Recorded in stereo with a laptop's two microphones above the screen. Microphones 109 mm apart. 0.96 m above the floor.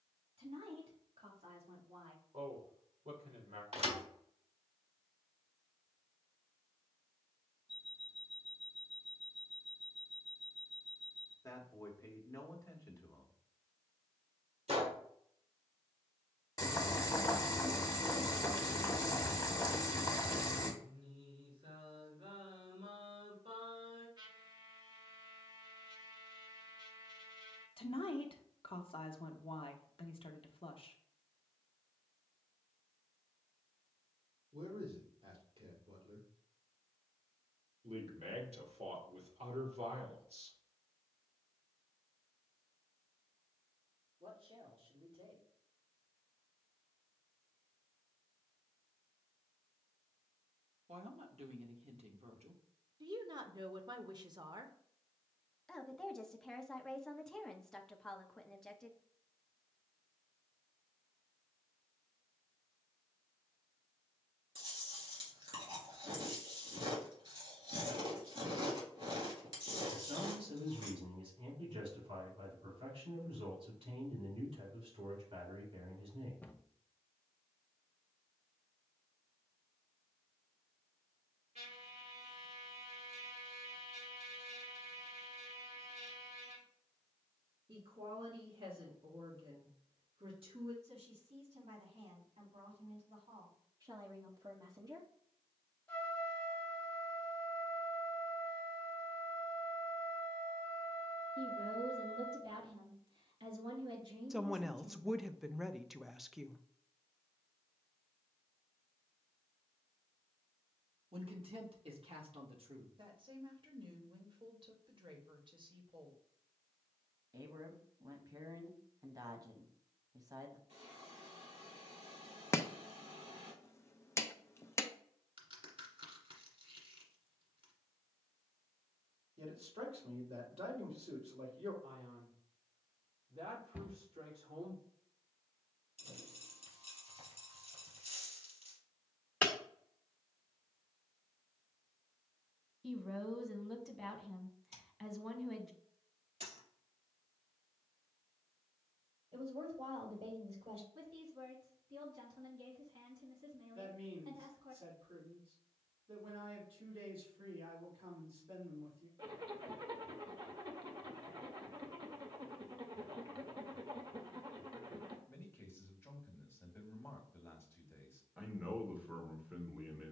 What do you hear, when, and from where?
0.4 s a woman speaking: 60° right (ahead or behind), 1.8 m; by 2.2 s 75° right (ahead or behind), 2.0 m
2.3 s a man speaking: 75° right (ahead or behind), 2 m
3.7 s a thud: 70° right (ahead or behind), 1.5 m
7.7 s an alarm clock: 45° left (ahead or behind), 1.0 m
11.4 s a man speaking: 30° left (ahead or behind), 1.2 m
14.7 s a gunshot: 70° right (ahead or behind), 1.2 m
16.6 s boiling: 30° left (ahead or behind), 1.5 m
20.8 s singing: 60° right (ahead or behind), 2.5 m
24.2 s a trumpet: 40° right (ahead or behind), 1.0 m
27.8 s a woman speaking: 55° left (ahead or behind), 0.8 m
34.5 s a man speaking: 55° right (ahead or behind), 2 m
37.8 s a man speaking: 75° right (ahead or behind), 1.9 m
44.2 s a man speaking: 65° right (ahead or behind), 2.5 m
50.9 s a woman speaking: 75° right (ahead or behind), 0.8 m
53.0 s a woman speaking: 40° right (ahead or behind), 0.5 m
55.7 s a woman speaking: 5° left (ahead or behind), 0.8 m
64.5 s chewing: 50° right (ahead or behind), 1.8 m
69.9 s a man speaking: 70° right (ahead or behind), 3 m
76.4 s a cupboard door: 15° left (ahead or behind), 0.6 m
81.5 s a trumpet: 75° right (ahead or behind), 1.9 m
87.7 s a woman speaking: 55° right (ahead or behind), 1.6 m
90.8 s a woman speaking: 75° right (ahead or behind), 2 m
93.8 s a woman speaking: 45° right (ahead or behind), 0.9 m
95.9 s a trumpet: 15° left (ahead or behind), 1.0 m
101.4 s a woman speaking: 55° right (ahead or behind), 2 m
104.3 s a woman speaking: 5° right (ahead or behind), 0.5 m
111.1 s a man speaking: 60° right (ahead or behind), 1.2 m
113.0 s a woman speaking: 50° right (ahead or behind), 1.2 m
117.3 s a man speaking: 35° right (ahead or behind), 0.8 m
120.7 s a hiss: 75° right (ahead or behind), 2.5 m
122.5 s chopping: 25° left (ahead or behind), 0.5 m
125.4 s a crack: 55° right (ahead or behind), 1.5 m
129.4 s a man speaking: 70° right (ahead or behind), 1.7 m
131.8 s a man speaking: 65° right (ahead or behind), 1.9 m
133.7 s a cupboard door: 15° right (ahead or behind), 1.2 m
136.0 s a dropped coin: 70° right (ahead or behind), 2.5 m
139.4 s breaking glass: 15° left (ahead or behind), 1.3 m
142.8 s a woman speaking: centre (ahead or behind), 0.7 m
144.7 s scissors: 80° right, 1.7 m
146.4 s a dropped coin: 65° right (ahead or behind), 2 m
149.3 s a woman speaking: 80° right, 2.5 m
150.9 s a woman speaking: 55° right (ahead or behind), 1.5 m
153.8 s a man speaking: 60° right (ahead or behind), 1.6 m
159.2 s a zipper: 40° right (ahead or behind), 0.5 m
165.3 s a man speaking: 20° left (ahead or behind), 1.5 m
168.4 s a man speaking: 15° right (ahead or behind), 1.2 m